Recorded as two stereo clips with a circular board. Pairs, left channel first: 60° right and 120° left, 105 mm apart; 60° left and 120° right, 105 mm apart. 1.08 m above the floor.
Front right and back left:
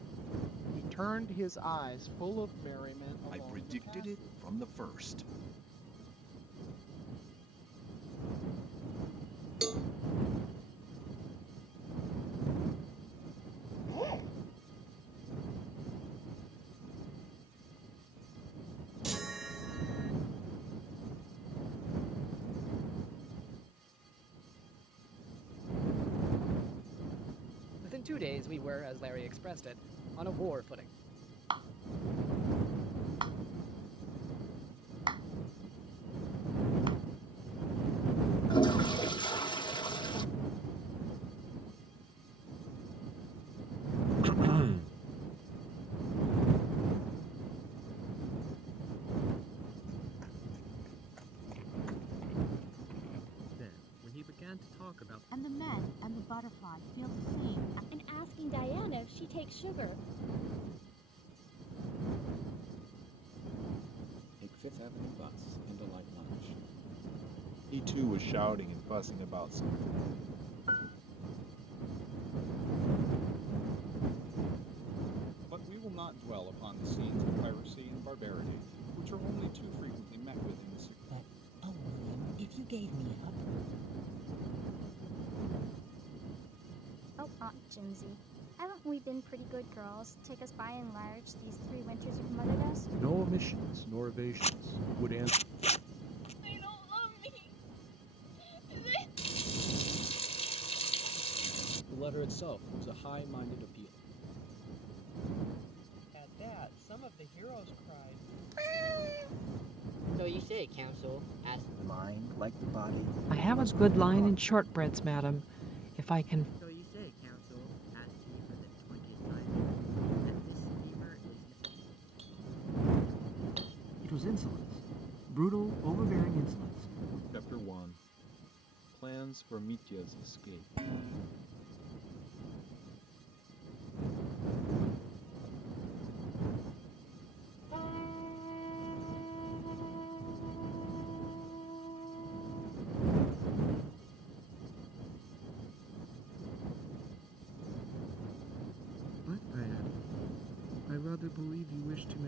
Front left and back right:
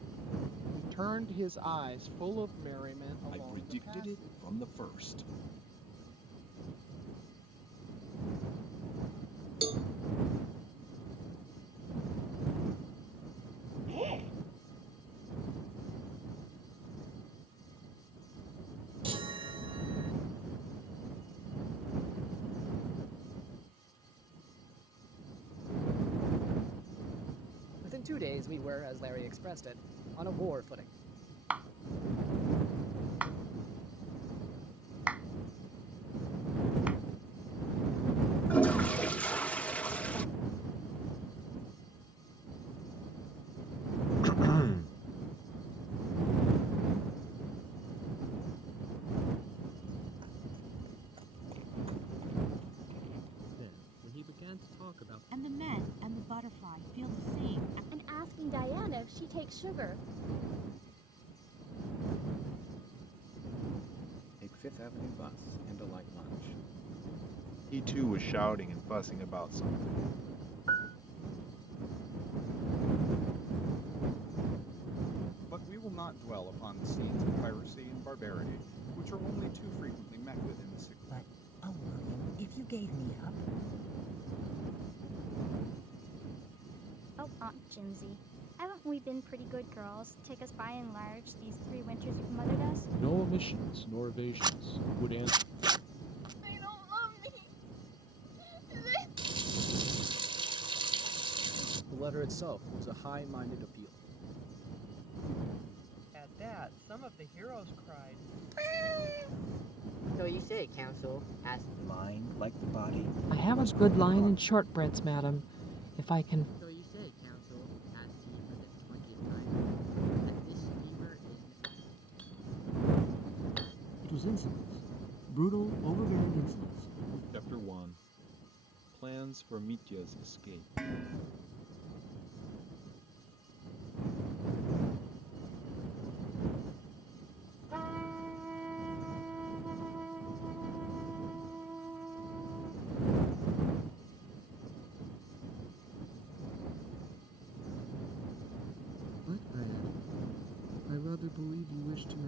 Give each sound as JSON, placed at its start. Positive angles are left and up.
{"t": 0.7, "sound": "a woman speaking", "azimuth_deg": -165}
{"t": 3.3, "sound": "a man speaking", "azimuth_deg": 30}
{"t": 9.6, "sound": "a cowbell", "azimuth_deg": -155}
{"t": 13.9, "sound": "a zipper", "azimuth_deg": -120}
{"t": 19.0, "sound": "a chime", "azimuth_deg": -155}
{"t": 27.8, "sound": "a man speaking", "azimuth_deg": -165}
{"t": 31.5, "sound": "a clap", "azimuth_deg": 160}
{"t": 38.5, "sound": "a toilet flushing", "azimuth_deg": -15}
{"t": 44.2, "sound": "throat clearing", "azimuth_deg": 105}
{"t": 49.8, "sound": "running footsteps", "azimuth_deg": -160}
{"t": 53.6, "sound": "a man speaking", "azimuth_deg": -155}
{"t": 55.3, "sound": "a woman speaking", "azimuth_deg": -110}
{"t": 57.9, "sound": "a woman speaking", "azimuth_deg": -75}
{"t": 64.4, "sound": "a man speaking", "azimuth_deg": 130}
{"t": 67.7, "sound": "a man speaking", "azimuth_deg": 135}
{"t": 70.7, "sound": "a piano", "azimuth_deg": 100}
{"t": 75.5, "sound": "a man speaking", "azimuth_deg": 120}
{"t": 81.1, "sound": "a woman speaking", "azimuth_deg": 130}
{"t": 87.2, "sound": "a woman speaking", "azimuth_deg": 175}
{"t": 93.0, "sound": "a man speaking", "azimuth_deg": 60}
{"t": 94.4, "sound": "a zipper", "azimuth_deg": -70}
{"t": 96.4, "sound": "crying", "azimuth_deg": -65}
{"t": 99.2, "sound": "a running tap", "azimuth_deg": -80}
{"t": 101.9, "sound": "a man speaking", "azimuth_deg": -65}
{"t": 106.1, "sound": "a woman speaking", "azimuth_deg": -45}
{"t": 108.3, "sound": "a cat meowing", "azimuth_deg": 180}
{"t": 110.2, "sound": "a man speaking", "azimuth_deg": 125}
{"t": 111.8, "sound": "a man speaking", "azimuth_deg": 75}
{"t": 113.3, "sound": "a woman speaking", "azimuth_deg": 20}
{"t": 116.6, "sound": "a man speaking", "azimuth_deg": 5}
{"t": 121.6, "sound": "breaking glass", "azimuth_deg": 135}
{"t": 124.0, "sound": "a man speaking", "azimuth_deg": 40}
{"t": 127.3, "sound": "a man speaking", "azimuth_deg": -100}
{"t": 130.8, "sound": "dishes clattering", "azimuth_deg": 155}
{"t": 137.7, "sound": "a trumpet", "azimuth_deg": -45}
{"t": 149.3, "sound": "a man speaking", "azimuth_deg": -160}